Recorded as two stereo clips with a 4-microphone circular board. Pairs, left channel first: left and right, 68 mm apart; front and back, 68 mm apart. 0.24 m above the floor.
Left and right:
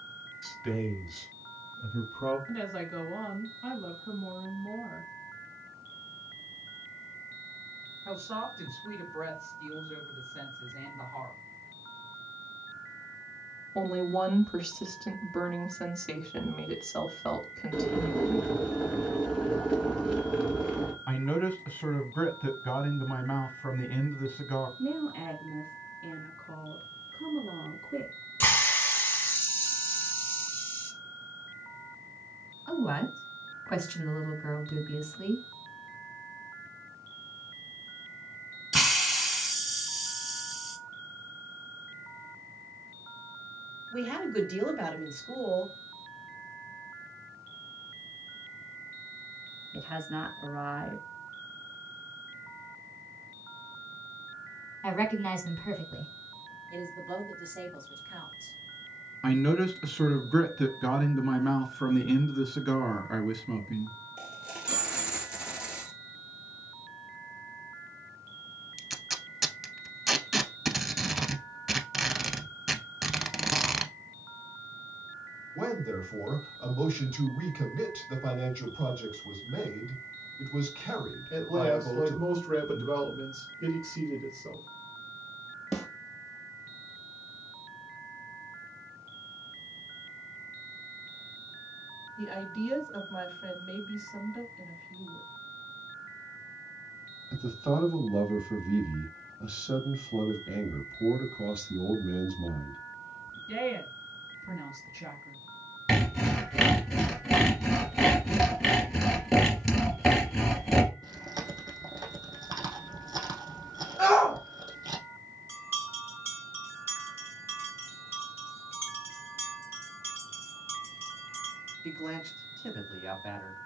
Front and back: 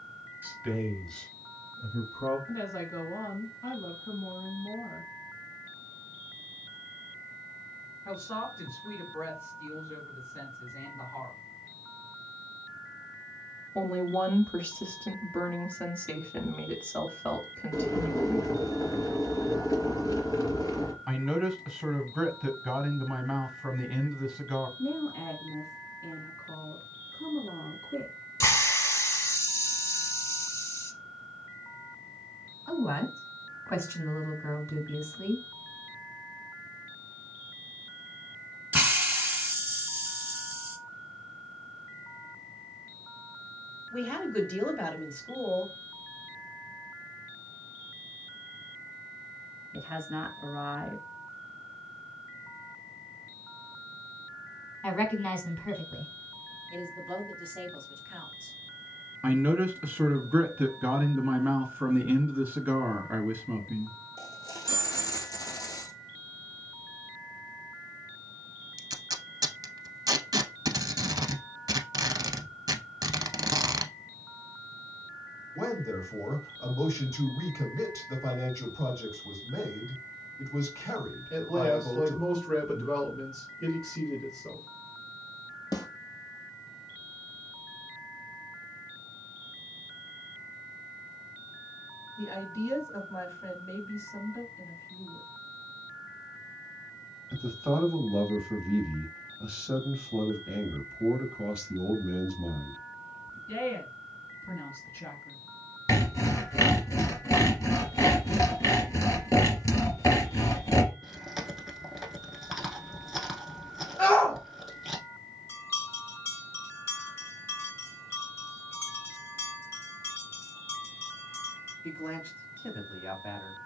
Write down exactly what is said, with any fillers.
days. And her pro- And as I go on, I love her more and more. How soft and sweet a breath steals over the senses and the heart. Only one persistent burning sensation made itself felt continually. I noticed a sort of grit that got into my mouth from the end of the cigar. Now, Agnes, Anna called. Come along, quick. A what? Questioned the little girl dubiously. We had a good deal about him in school. It has not arrived. I recognize them perfectly. It is the blow that disables which counts. I noticed a sort of grit that got into my mouth from the end of the cigar I was smoking. When, therefore, a motion to recommit the financial projects was made, it was carried. At last, like most rapid developments, it exceeded itself. The ideas of my friend may be summed up in a few words. At the thought of a lover for Vivi, a sudden flood of anger poured across the old man's mind. Dad, pronounced the tracker. He glanced timidly up at her.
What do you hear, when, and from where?
0.4 s a man speaking: 175° left, 1.1 m; by 2.4 s 5° right, 1.6 m
2.5 s a woman speaking: 5° right, 2.0 m
8.1 s a woman speaking: 55° right, 2.5 m
13.8 s a woman speaking: 20° left, 1.0 m
17.7 s boiling: 10° right, 2 m
21.1 s a man speaking: 90° left, 1.4 m
24.8 s a woman speaking: 40° right, 1.9 m
28.4 s a hiss: 35° left, 0.8 m
32.7 s a woman speaking: 10° left, 1.7 m
38.7 s a hiss: 175° right, 1.1 m
43.9 s a woman speaking: 40° right, 1.4 m
49.7 s a woman speaking: 140° right, 1.4 m
54.8 s a woman speaking: 50° left, 1.6 m
56.7 s a woman speaking: 120° right, 1.6 m
59.2 s a man speaking: straight behind, 1.0 m
64.2 s a dropped coin: 15° right, 1.2 m
68.8 s tape being pulled: 175° right, 0.6 m
75.5 s a man speaking: 30° right, 2.5 m
81.3 s a man speaking: 70° right, 1.8 m
85.7 s a snare drum: straight ahead, 1.4 m
92.2 s a woman speaking: 5° right, 1.4 m
97.3 s a man speaking: 125° right, 1.4 m
103.5 s a woman speaking: 50° right, 3 m
105.9 s sawing: straight ahead, 1.3 m
111.0 s chewing: 95° right, 0.7 m
114.0 s a shout: 45° right, 1.7 m
115.5 s a bell: 50° right, 2.5 m
121.8 s a man speaking: 20° right, 1.3 m